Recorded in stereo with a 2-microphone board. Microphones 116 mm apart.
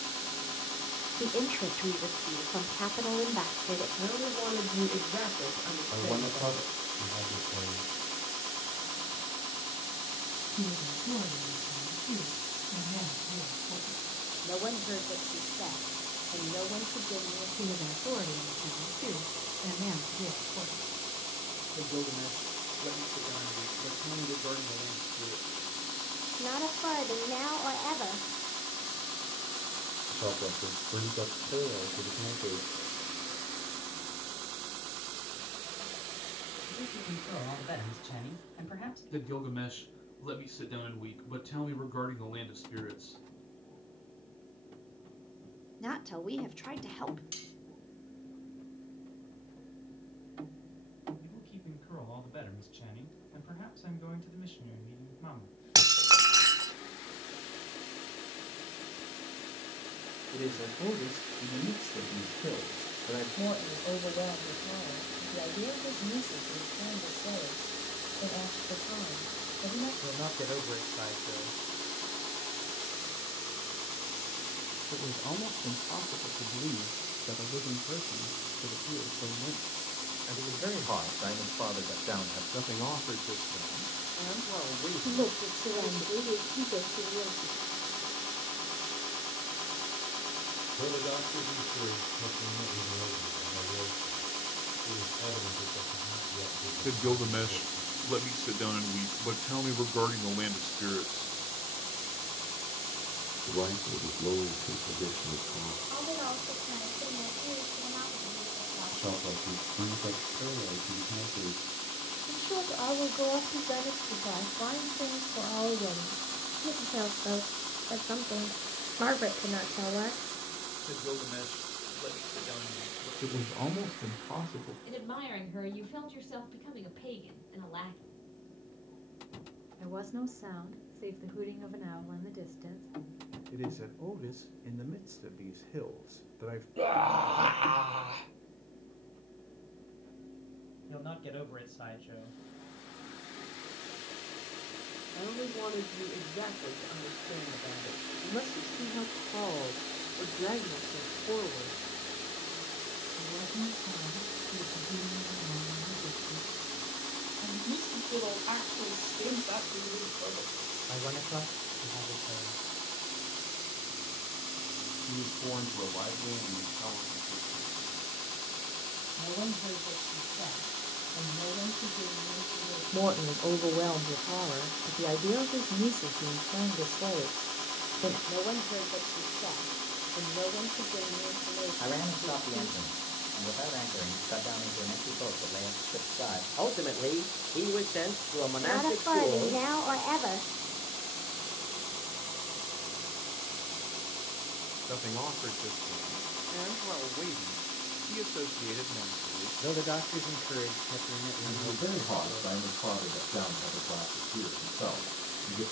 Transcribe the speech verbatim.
The interest we receive from capital invested. I only wanted you exactly to understand. By one o'clock, you have your phone. 这个做人的程序是没有错的。No one heard what she said, and no one could gain the 这个在做人的程序是没有错的。Hey Gilgamesh, let me sit down and read. But tell me regarding the land spirit. Not a farthing now or ever. Sharpwatcher, brings up parallel to the camel cave. I think you can fill all the bedrooms, Chatty, and perhaps... The Gilgamesh, let me sit down and weep, but tell me regarding the land of spirits. Not till we have tried to help. You will keep in curl all the better, Miss Channing, and perhaps I'm going to the missionary meeting with Mama. It is the oldest in the midst of these hills, but I... Morton overwhelmed with horror at the idea of his nieces being turned as slaves, and asked for time, but he might... He'll not get over it, Sideshow. It was almost impossible to believe that a living person could appear so limp. And it was very hard. Diamond's father got down, had nothing offered just then. And while waiting... Look, it's surrounded with people seriously. Though the doctors encouraged Katrina Ignosi and Hiroshi, it was evident that they could not yet give them... Said Gilgamesh, let me sit down and weep, but tell me regarding the land of spirits. The rifle was lowered to a position of calm. All the dolls sit turn, putting their ears to the mouth of the beautiful flower. Shopwatcher brings up parallel to the camel cave. In short, I will go off to Venice to buy fine things for our wedding. Missus Hale spoke, said something. Margaret could not tell what. Said Gilgamesh, let me sit down and weep. But it was almost impossible. In admiring her, you felt yourself becoming a pagan and a lackey. There was no sound, save the hooting of an owl in the distance. It is at Otis, in the midst of these hills, that I've... He'll not get over it, Sideshow. I only wanted you exactly to understand about it. You must have somehow crawled or dragged myself forward. There was no sound, save the hooting of an owl in the distance. And Mister Fiddle actually stated that to the big brother. By one o'clock, he had returned. He was born to a lively and powerful sister. No one heard what she said, and no one could gain the information. Morton was overwhelmed with horror at the idea of his nieces being turned as slaves. And no one heard what she said, and no one could gain the information. I ran and stopped the engines, and without anchoring, got down into an empty boat that lay at the ship's side. Ultimately, he was sent to a monastic school. Not a farthing now or ever. Nothing offered just then, and while waiting, he associated naturally. Though the doctors encouraged Katerina Ignosi. And it was very hot. Diamond's father got down, had a glass of beer himself.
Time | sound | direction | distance
1.2 | a woman speaking | 15° left (ahead or behind) | 1.0 m
4.0 | a woman speaking | 15° right (ahead or behind) | 1.8 m
5.9 | a man speaking | 40° right (ahead or behind) | 2.5 m
10.6 | a woman speaking | 55° left (ahead or behind) | 4 m
14.4 | a woman speaking | 20° left (ahead or behind) | 1.0 m
17.6 | a woman speaking | 20° right (ahead or behind) | 1.2 m
21.8 | a man speaking | 35° right (ahead or behind) | 1.6 m
26.4 | a woman speaking | 5° left (ahead or behind) | 0.9 m
30.1 | a man speaking | 45° right (ahead or behind) | 1.2 m
36.7 | a man speaking | 50° left (ahead or behind) | 4 m
39.1 | a man speaking | 55° left (ahead or behind) | 4.5 m
45.8 | a woman speaking | 5° left (ahead or behind) | 0.9 m
47.3 | cutlery clinking | 50° right (ahead or behind) | 1.0 m
51.2 | a man speaking | 45° left (ahead or behind) | 4 m
55.8 | dishes clattering | 30° right (ahead or behind) | 0.5 m
60.3 | a man speaking | 20° left (ahead or behind) | 1.8 m
63.4 | a woman speaking | 55° left (ahead or behind) | 1.4 m
70.0 | a man speaking | 35° right (ahead or behind) | 1.2 m
74.9 | a man speaking | 35° left (ahead or behind) | 1.1 m
80.3 | a man speaking | 15° right (ahead or behind) | 1.6 m
82.5 | a man speaking | 35° left (ahead or behind) | 1.4 m
85.0 | a woman speaking | 35° right (ahead or behind) | 1.2 m
90.8 | a man speaking | 55° left (ahead or behind) | 4 m
96.8 | a man speaking | centre (ahead or behind) | 0.7 m
103.5 | a man speaking | 25° left (ahead or behind) | 1.2 m
105.9 | a woman speaking | 30° right (ahead or behind) | 2.5 m
108.9 | a man speaking | 50° right (ahead or behind) | 1.8 m
112.3 | a woman speaking | 30° left (ahead or behind) | 1.5 m
116.6 | a woman speaking | 20° right (ahead or behind) | 0.8 m
120.9 | a man speaking | centre (ahead or behind) | 1.9 m
123.2 | a man speaking | 5° left (ahead or behind) | 1.3 m
124.8 | a woman speaking | 45° left (ahead or behind) | 4 m
129.8 | a woman speaking | 25° right (ahead or behind) | 1.4 m
133.5 | a man speaking | 25° right (ahead or behind) | 1.1 m
136.8 | a scream | 60° right (ahead or behind) | 2 m
140.9 | a man speaking | 45° left (ahead or behind) | 3 m
145.1 | a woman speaking | 45° left (ahead or behind) | 2 m
148.2 | a woman speaking | 30° left (ahead or behind) | 1.1 m
153.2 | a woman speaking | 25° right (ahead or behind) | 2.5 m
157.7 | a woman speaking | 50° right (ahead or behind) | 2 m
160.9 | a man speaking | centre (ahead or behind) | 1.4 m
165.1 | a man speaking | 40° left (ahead or behind) | 3 m
169.2 | a woman speaking | 45° left (ahead or behind) | 2.5 m
172.9 | a woman speaking | 20° right (ahead or behind) | 0.7 m
178.3 | a woman speaking | 35° left (ahead or behind) | 1.0 m
181.8 | a man speaking | 20° left (ahead or behind) | 1.8 m
186.6 | a man speaking | 15° left (ahead or behind) | 0.9 m
188.6 | a woman speaking | centre (ahead or behind) | 1.3 m
194.9 | a man speaking | 10° right (ahead or behind) | 0.9 m
199.6 | a man speaking | 25° left (ahead or behind) | 1.3 m
201.4 | a man speaking | 40° left (ahead or behind) | 3 m